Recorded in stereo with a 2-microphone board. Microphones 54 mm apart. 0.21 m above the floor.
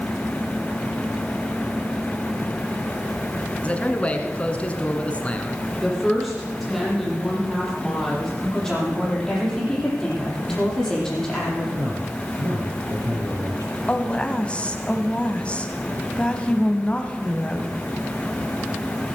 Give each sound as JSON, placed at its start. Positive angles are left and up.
{"t": 3.6, "sound": "a man speaking", "side_deg": 25, "distance_m": 2.0}
{"t": 5.8, "sound": "a woman speaking", "side_deg": 0, "distance_m": 7.5}
{"t": 8.4, "sound": "a woman speaking", "side_deg": 10, "distance_m": 7.5}
{"t": 11.8, "sound": "a man speaking", "side_deg": -60, "distance_m": 5.5}
{"t": 13.8, "sound": "a woman speaking", "side_deg": 20, "distance_m": 1.5}